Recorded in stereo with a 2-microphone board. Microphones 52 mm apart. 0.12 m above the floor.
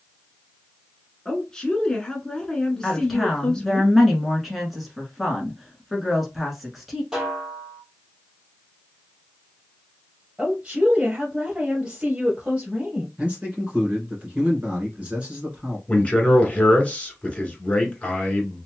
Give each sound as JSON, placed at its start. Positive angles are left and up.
{"t": 1.2, "sound": "a woman speaking", "side_deg": 15, "distance_m": 1.0}
{"t": 2.8, "sound": "a woman speaking", "side_deg": 0, "distance_m": 1.3}
{"t": 7.1, "sound": "a snare drum", "side_deg": -15, "distance_m": 1.7}
{"t": 10.4, "sound": "a woman speaking", "side_deg": -20, "distance_m": 2.0}
{"t": 13.2, "sound": "a man speaking", "side_deg": -25, "distance_m": 1.7}
{"t": 15.9, "sound": "a man speaking", "side_deg": 25, "distance_m": 1.5}